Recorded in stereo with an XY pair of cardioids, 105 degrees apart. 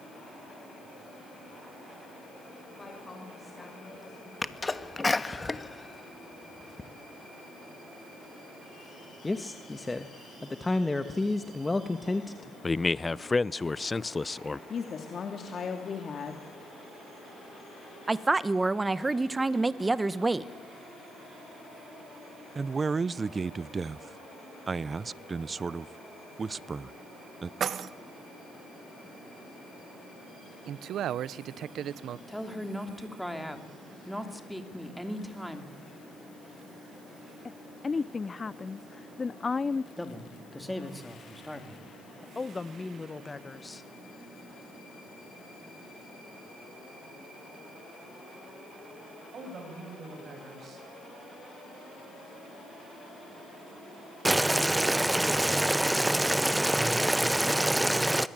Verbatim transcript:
Yes, he said. At the time they were pleased and well content. But he may have friends who are senseless or... He's the strongest child we had. I thought you were when I heard you trying to make the others wait. And where is the gate of death? I asked in a sort of whisper. In two hours he detected its smoke. Tell her not to cry out. Not speak me any time. If anything happens, then I am... Double, to save itself from starving. Oh, the mean little beggars. Oh, the mean little beggars.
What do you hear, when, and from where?
2.7 s a woman speaking: 25° left, 6.5 m
4.4 s a sneeze: 20° left, 1.7 m
9.2 s a man speaking: 15° left, 1.4 m
12.6 s a man speaking: 20° left, 0.6 m
14.7 s a woman speaking: 45° left, 2.5 m
18.1 s a woman speaking: 20° right, 1.0 m
22.6 s a man speaking: 30° right, 0.5 m
27.6 s keys jangling: 55° right, 0.9 m
30.7 s a man speaking: 70° right, 0.7 m
32.3 s a woman speaking: straight ahead, 3 m
37.5 s a woman speaking: 25° left, 0.6 m
40.0 s a man speaking: 5° left, 3 m
42.4 s a woman speaking: 20° left, 1.4 m
49.3 s a woman speaking: 45° right, 9.5 m
54.2 s boiling: 10° right, 0.7 m